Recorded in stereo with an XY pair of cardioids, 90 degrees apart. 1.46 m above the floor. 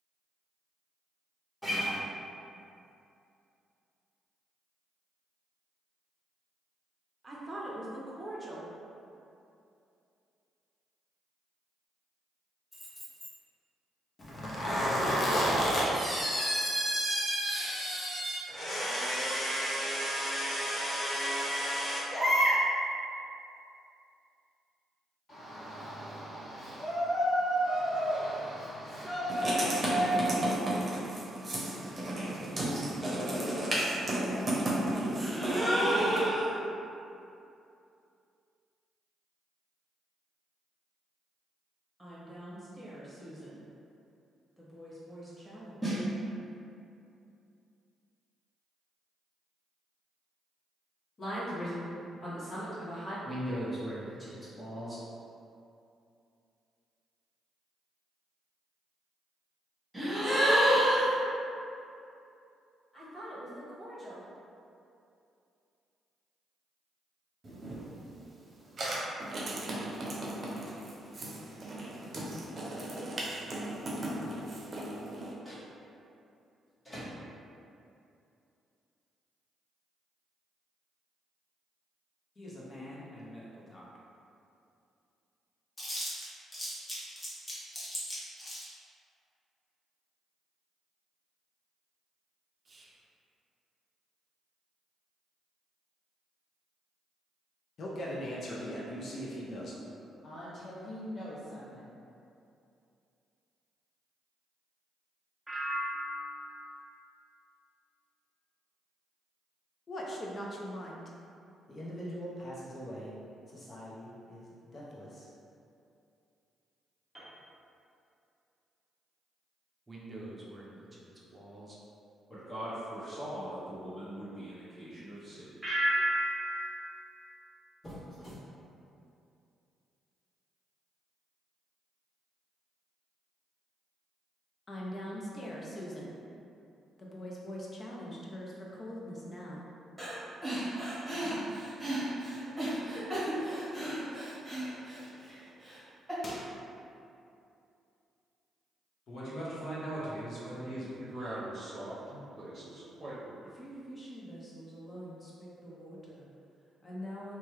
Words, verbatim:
I thought it was the cordial. I'm downstairs, Susan. The boy's voice challenged. Lines written on the summit of a hut. Windows worked into its walls. I thought it was the cordial. He is a man and a medical doctor. He'll get an answer yet. You see if he doesn't. Until he knows something. What should not you mind? The individual passes away. Society is deathless. Windows worked into its walls. But God foresaw that the woman would be an occasion of sin. I'm downstairs, Susan. The boy's voice challenged hers for coldness now. What you have to find out is whether he is... The ground is soft in places, quite wonderful. A few fishing vessels alone speck the water, and now and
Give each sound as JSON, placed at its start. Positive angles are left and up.
{"t": 1.6, "sound": "a guitar", "azimuth_deg": 15, "distance_m": 1.3}
{"t": 7.2, "sound": "a woman speaking", "azimuth_deg": -20, "distance_m": 0.7}
{"t": 12.7, "sound": "keys jangling", "azimuth_deg": 20, "distance_m": 1.8}
{"t": 14.2, "sound": "a zipper", "azimuth_deg": 40, "distance_m": 0.7}
{"t": 15.9, "sound": "a squeak", "azimuth_deg": 15, "distance_m": 1.6}
{"t": 18.5, "sound": "a blender", "azimuth_deg": 50, "distance_m": 0.9}
{"t": 22.1, "sound": "a baby crying", "azimuth_deg": 30, "distance_m": 1.1}
{"t": 25.3, "sound": "a shout", "azimuth_deg": 40, "distance_m": 2.0}
{"t": 29.3, "sound": "writing", "azimuth_deg": -25, "distance_m": 0.9}
{"t": 35.2, "sound": "a gasp", "azimuth_deg": 10, "distance_m": 0.5}
{"t": 42.0, "sound": "a woman speaking", "azimuth_deg": -5, "distance_m": 1.2}
{"t": 45.8, "sound": "a snare drum", "azimuth_deg": 0, "distance_m": 1.6}
{"t": 51.2, "sound": "a woman speaking", "azimuth_deg": 55, "distance_m": 1.1}
{"t": 53.2, "sound": "a man speaking", "azimuth_deg": 10, "distance_m": 0.8}
{"t": 59.9, "sound": "a gasp", "azimuth_deg": -10, "distance_m": 1.2}
{"t": 62.9, "sound": "a woman speaking", "azimuth_deg": 10, "distance_m": 1.3}
{"t": 67.4, "sound": "a camera shutter", "azimuth_deg": -35, "distance_m": 0.8}
{"t": 69.2, "sound": "writing", "azimuth_deg": -40, "distance_m": 0.7}
{"t": 75.5, "sound": "a microwave", "azimuth_deg": 20, "distance_m": 1.3}
{"t": 82.3, "sound": "a man speaking", "azimuth_deg": 40, "distance_m": 0.9}
{"t": 85.8, "sound": "chewing", "azimuth_deg": 25, "distance_m": 1.1}
{"t": 92.7, "sound": "whispering", "azimuth_deg": -30, "distance_m": 0.6}
{"t": 97.8, "sound": "a man speaking", "azimuth_deg": 60, "distance_m": 0.5}
{"t": 100.2, "sound": "a woman speaking", "azimuth_deg": 65, "distance_m": 0.6}
{"t": 105.5, "sound": "a bell", "azimuth_deg": -5, "distance_m": 0.6}
{"t": 109.9, "sound": "a woman speaking", "azimuth_deg": 40, "distance_m": 0.5}
{"t": 111.7, "sound": "a man speaking", "azimuth_deg": 45, "distance_m": 0.9}
{"t": 117.2, "sound": "a piano", "azimuth_deg": 15, "distance_m": 1.1}
{"t": 119.9, "sound": "a man speaking", "azimuth_deg": -20, "distance_m": 0.7}
{"t": 122.3, "sound": "a man speaking", "azimuth_deg": 30, "distance_m": 1.0}
{"t": 125.6, "sound": "a bell", "azimuth_deg": -15, "distance_m": 1.0}
{"t": 127.8, "sound": "a squeak", "azimuth_deg": 35, "distance_m": 1.5}
{"t": 134.7, "sound": "a woman speaking", "azimuth_deg": 40, "distance_m": 0.6}
{"t": 140.0, "sound": "breathing", "azimuth_deg": 0, "distance_m": 1.4}
{"t": 146.2, "sound": "a microwave", "azimuth_deg": 40, "distance_m": 0.5}
{"t": 149.1, "sound": "a man speaking", "azimuth_deg": 60, "distance_m": 1.1}
{"t": 151.0, "sound": "a man speaking", "azimuth_deg": -35, "distance_m": 0.8}
{"t": 153.4, "sound": "a woman speaking", "azimuth_deg": 25, "distance_m": 0.8}